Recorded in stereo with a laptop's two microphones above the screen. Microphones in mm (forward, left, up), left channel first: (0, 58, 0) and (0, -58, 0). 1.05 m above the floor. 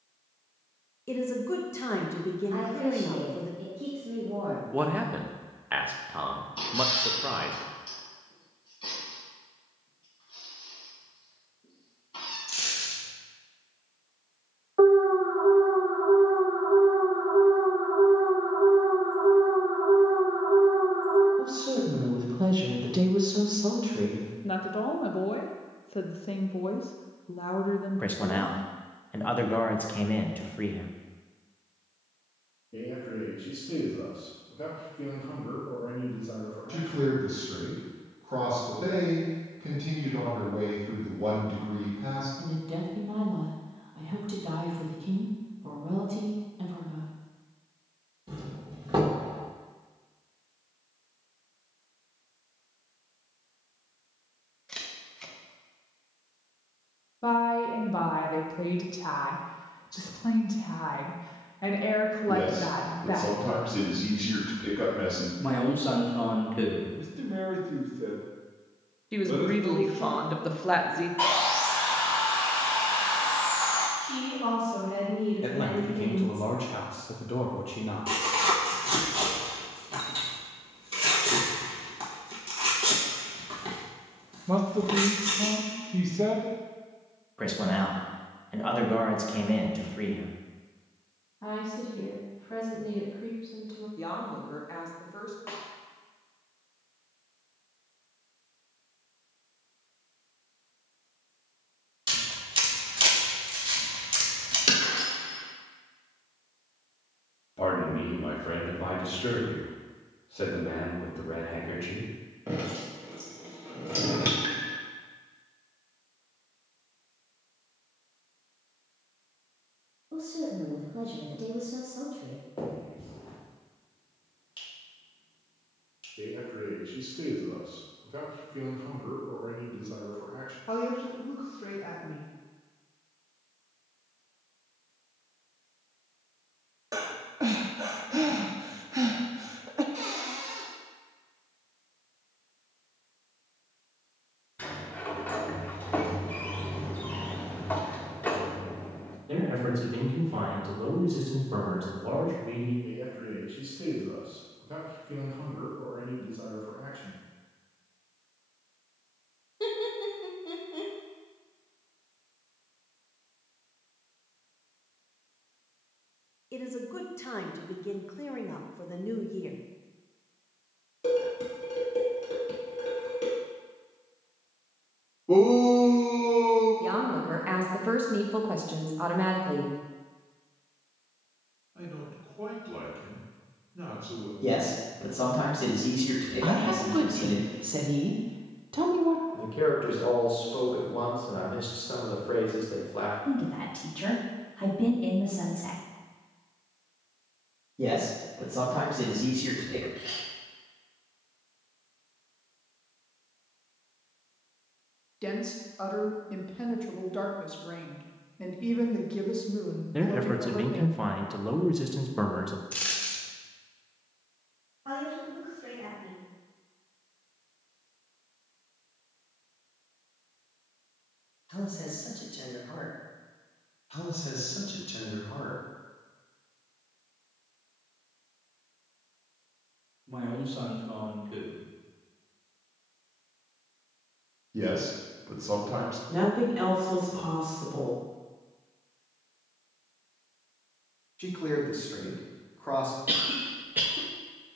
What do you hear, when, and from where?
1.1 s a woman speaking: 25° left (ahead or behind), 0.5 m
2.5 s a woman speaking: 55° right (ahead or behind), 1.5 m
4.7 s a man speaking: 15° right (ahead or behind), 0.8 m
6.6 s a squeak: 50° left (ahead or behind), 2.0 m
12.5 s a dropped coin: 60° left (ahead or behind), 1.2 m
14.8 s an alarm: 55° right (ahead or behind), 1.3 m
21.4 s a woman speaking: 40° right (ahead or behind), 1.0 m
24.4 s a woman speaking: 55° left (ahead or behind), 0.6 m
28.0 s a man speaking: 15° left (ahead or behind), 0.5 m
32.7 s a man speaking: 60° left (ahead or behind), 2 m
36.7 s a man speaking: 80° right, 1.8 m
42.4 s a woman speaking: 60° right (ahead or behind), 1.4 m
48.3 s a doorbell: 40° right (ahead or behind), 1.6 m
54.7 s a camera shutter: 5° left (ahead or behind), 0.7 m
57.2 s a woman speaking: 35° left (ahead or behind), 0.9 m
62.3 s a man speaking: 10° right (ahead or behind), 0.9 m
65.4 s a man speaking: 15° left (ahead or behind), 0.9 m
67.0 s a man speaking: 70° right (ahead or behind), 1.3 m
69.1 s a woman speaking: 5° left (ahead or behind), 0.5 m
71.2 s sawing: 20° left (ahead or behind), 2.5 m
74.0 s a woman speaking: 85° left, 2.5 m
75.4 s a man speaking: 65° left (ahead or behind), 0.7 m
78.1 s tearing paper: 50° right (ahead or behind), 1.2 m
84.5 s a man speaking: 30° right (ahead or behind), 1.1 m
87.4 s a man speaking: 10° left (ahead or behind), 1.4 m
91.4 s a woman speaking: 35° left (ahead or behind), 1.3 m
94.0 s a woman speaking: 30° left (ahead or behind), 1.4 m
95.5 s a snare drum: 20° left (ahead or behind), 0.9 m
102.1 s a camera shutter: 45° right (ahead or behind), 1.4 m
104.7 s breaking glass: 85° left, 1.7 m
107.6 s a man speaking: 60° left (ahead or behind), 2 m
112.5 s dripping: 25° right (ahead or behind), 2 m
114.4 s tapping: 55° right (ahead or behind), 0.7 m
120.1 s a woman speaking: 60° right (ahead or behind), 1.2 m
122.6 s a finger snap: 45° left (ahead or behind), 1.9 m
126.2 s a man speaking: 45° right (ahead or behind), 2.5 m
130.7 s a woman speaking: 75° left (ahead or behind), 1.2 m
136.9 s breathing: 30° right (ahead or behind), 0.6 m
139.9 s a cupboard door: 85° right, 1.5 m
144.6 s a sliding door: 15° left (ahead or behind), 0.7 m
149.3 s a man speaking: 65° right (ahead or behind), 2 m
152.8 s a man speaking: 50° right (ahead or behind), 1.8 m
159.6 s laughter: 35° left (ahead or behind), 0.8 m
166.5 s a woman speaking: 20° left (ahead or behind), 0.9 m
171.0 s dishes clattering: 85° left, 1.4 m
175.3 s a shout: 20° left (ahead or behind), 2.5 m
176.8 s a woman speaking: 15° right (ahead or behind), 0.7 m
181.8 s a man speaking: 20° right (ahead or behind), 2.5 m
184.4 s a man speaking: 55° left (ahead or behind), 1.6 m
186.4 s a woman speaking: 45° right (ahead or behind), 0.7 m
189.3 s a man speaking: 50° left (ahead or behind), 1.3 m
193.2 s a woman speaking: 10° left (ahead or behind), 2.5 m
197.8 s a man speaking: 35° right (ahead or behind), 1.8 m
199.9 s a clink: 40° right (ahead or behind), 1.9 m
205.2 s a woman speaking: 10° left (ahead or behind), 0.8 m
209.9 s a man speaking: 5° right (ahead or behind), 0.5 m
212.7 s a dropped coin: 10° left (ahead or behind), 0.7 m
214.8 s a woman speaking: 55° right (ahead or behind), 2.5 m
221.5 s a man speaking: 50° left (ahead or behind), 1.3 m
223.9 s a man speaking: 60° left (ahead or behind), 1.2 m
230.1 s a man speaking: 55° right (ahead or behind), 1.9 m
234.5 s a man speaking: 30° right (ahead or behind), 1.5 m
236.1 s a woman speaking: 10° right (ahead or behind), 1.0 m
241.2 s a man speaking: 15° left (ahead or behind), 1.8 m
243.1 s a cough: 20° right (ahead or behind), 1.0 m